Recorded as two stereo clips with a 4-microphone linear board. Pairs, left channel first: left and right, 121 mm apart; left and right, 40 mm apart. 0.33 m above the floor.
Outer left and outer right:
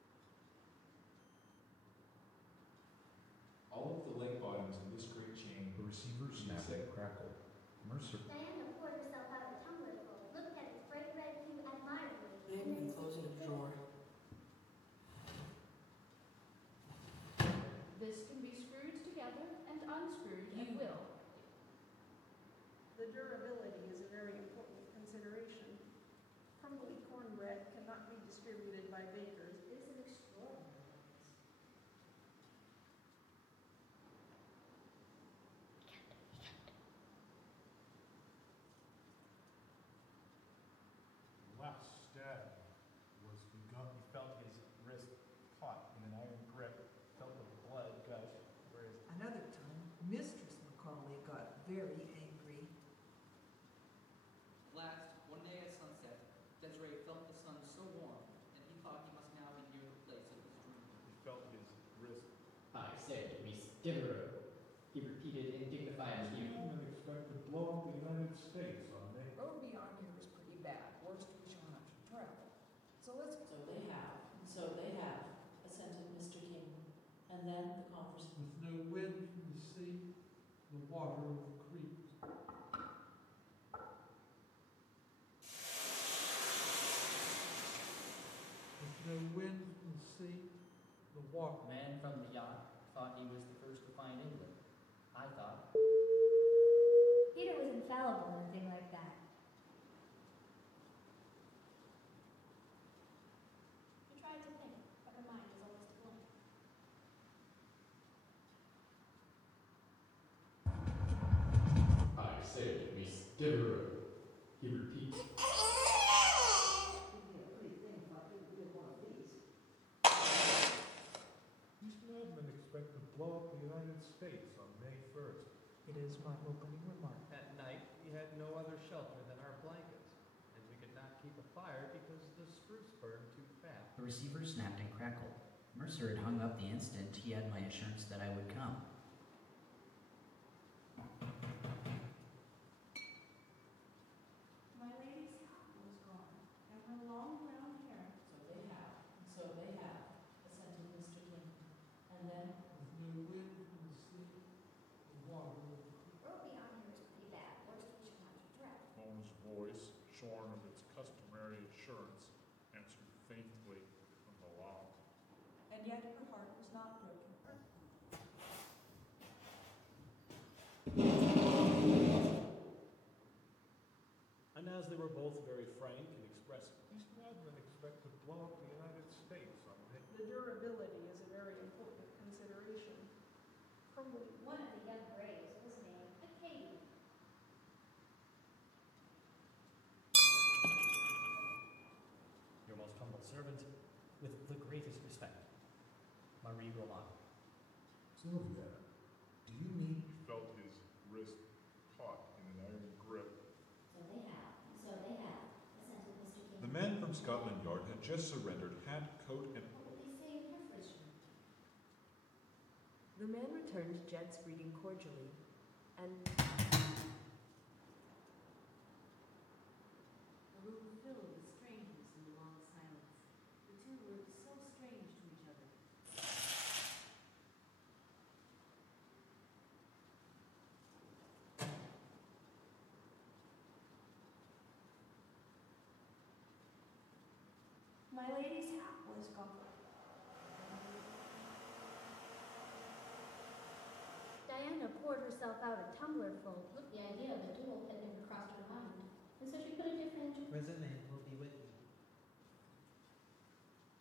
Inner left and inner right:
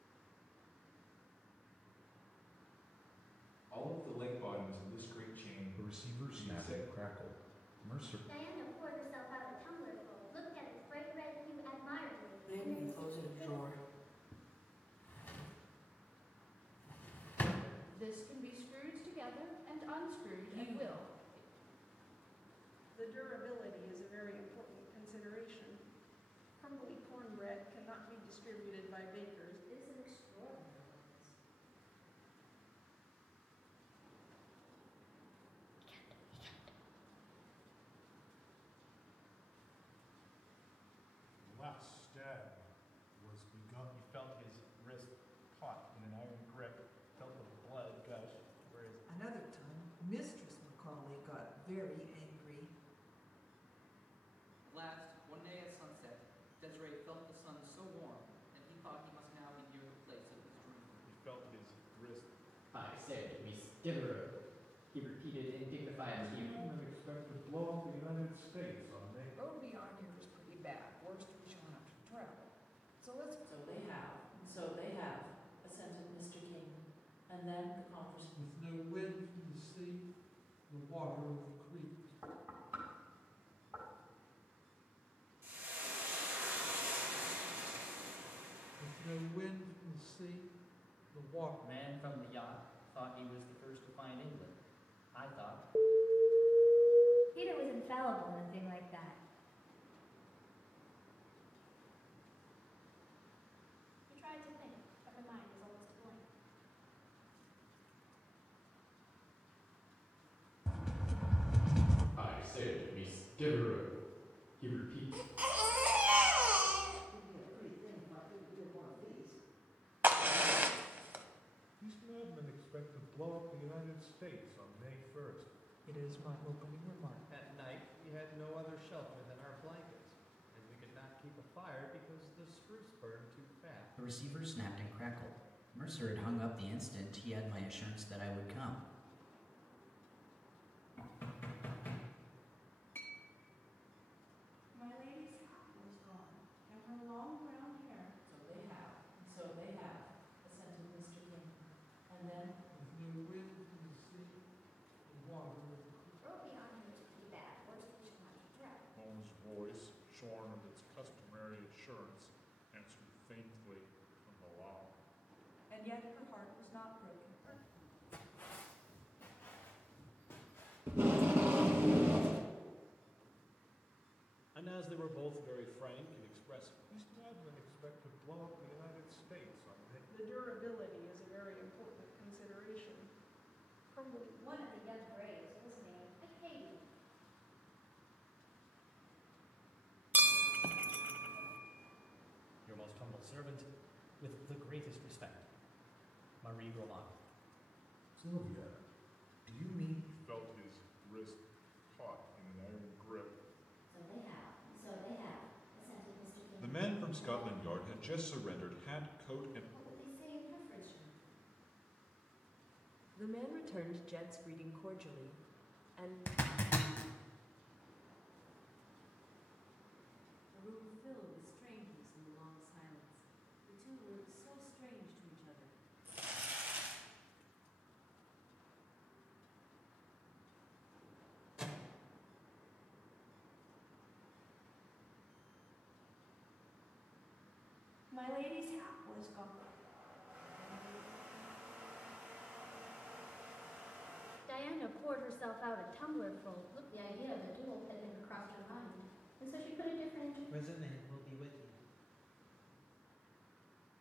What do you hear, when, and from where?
3.7 s a man speaking: 50° left (ahead or behind), 5 m
5.8 s a man speaking: 20° right (ahead or behind), 1.0 m
8.3 s a woman speaking: 30° left (ahead or behind), 4.5 m
12.5 s a drawer: 55° left (ahead or behind), 1.3 m
17.9 s a woman speaking: 40° right (ahead or behind), 1.1 m
20.4 s a woman speaking: 55° right (ahead or behind), 1.7 m
22.9 s a woman speaking: 25° left (ahead or behind), 2 m
29.7 s a woman speaking: 30° right (ahead or behind), 4.5 m
35.8 s whispering: 10° right (ahead or behind), 1.4 m
41.4 s a man speaking: 10° left (ahead or behind), 1.8 m
44.0 s a man speaking: 30° left (ahead or behind), 1.4 m
49.1 s a woman speaking: 5° left (ahead or behind), 1.6 m
54.6 s a man speaking: 65° right (ahead or behind), 2.5 m
61.1 s a man speaking: 20° left (ahead or behind), 0.9 m
62.7 s a man speaking: 70° right (ahead or behind), 3 m
66.1 s a man speaking: 75° right (ahead or behind), 3 m
69.3 s a woman speaking: 35° right (ahead or behind), 1.4 m
73.5 s a woman speaking: 65° left (ahead or behind), 4.5 m
78.3 s a man speaking: 10° left (ahead or behind), 4 m
82.2 s knocking: 60° right (ahead or behind), 2.5 m
85.4 s frying: 80° right, 3 m
88.8 s a man speaking: 15° left (ahead or behind), 1.0 m
91.6 s a man speaking: 45° left (ahead or behind), 1.7 m
95.8 s an alarm: 20° right (ahead or behind), 0.6 m
97.3 s a woman speaking: 45° left (ahead or behind), 2 m
104.1 s a woman speaking: 60° right (ahead or behind), 3 m
110.7 s a rattle: 10° right (ahead or behind), 0.7 m
112.2 s a man speaking: 40° left (ahead or behind), 3.5 m
115.1 s a baby crying: 45° right (ahead or behind), 1.3 m
117.1 s a man speaking: 40° right (ahead or behind), 4.5 m
120.0 s a crack: 55° right (ahead or behind), 0.8 m
121.8 s a man speaking: 30° right (ahead or behind), 1.0 m
125.9 s a woman speaking: 30° right (ahead or behind), 1.0 m
127.3 s a man speaking: 10° right (ahead or behind), 1.0 m
134.0 s a man speaking: 15° right (ahead or behind), 1.7 m
141.0 s knocking: 65° left (ahead or behind), 2.5 m
142.9 s a clink: 70° left (ahead or behind), 1.8 m
144.7 s a woman speaking: 25° right (ahead or behind), 2.5 m
148.3 s a woman speaking: 70° right (ahead or behind), 3.5 m
152.7 s a man speaking: 45° left (ahead or behind), 4 m
156.2 s a woman speaking: 50° right (ahead or behind), 3.5 m
158.9 s a man speaking: centre (ahead or behind), 1.1 m
165.7 s a woman speaking: 55° left (ahead or behind), 2.0 m
167.4 s footsteps: 20° left (ahead or behind), 0.7 m; by 170.8 s 80° left, 3.5 m
170.9 s tape being pulled: 75° right (ahead or behind), 1.3 m
174.6 s a man speaking: 25° left (ahead or behind), 1.0 m
176.9 s a man speaking: 10° right (ahead or behind), 1.3 m
180.1 s a woman speaking: 35° left (ahead or behind), 1.7 m
184.4 s a woman speaking: 50° right (ahead or behind), 3 m
190.1 s a bell: 50° right (ahead or behind), 0.5 m
192.7 s a man speaking: 25° right (ahead or behind), 1.2 m
198.2 s a man speaking: 50° right (ahead or behind), 3 m
200.1 s a man speaking: 5° left (ahead or behind), 1.3 m
203.9 s a woman speaking: 80° left, 4.5 m
206.6 s a man speaking: 25° left (ahead or behind), 1.1 m
209.7 s a woman speaking: 60° left (ahead or behind), 2.5 m
213.2 s a woman speaking: 15° right (ahead or behind), 1.1 m
216.3 s a zipper: 60° left (ahead or behind), 0.9 m
220.5 s a woman speaking: 10° left (ahead or behind), 5 m
226.1 s crumpling: 55° right (ahead or behind), 2 m
231.6 s a microwave: 20° right (ahead or behind), 0.9 m
238.1 s a woman speaking: 30° right (ahead or behind), 2.5 m
239.6 s a blender: 55° right (ahead or behind), 4 m
244.5 s a woman speaking: 30° left (ahead or behind), 1.0 m
246.9 s a woman speaking: 65° left (ahead or behind), 5 m
250.5 s a man speaking: 25° left (ahead or behind), 1.1 m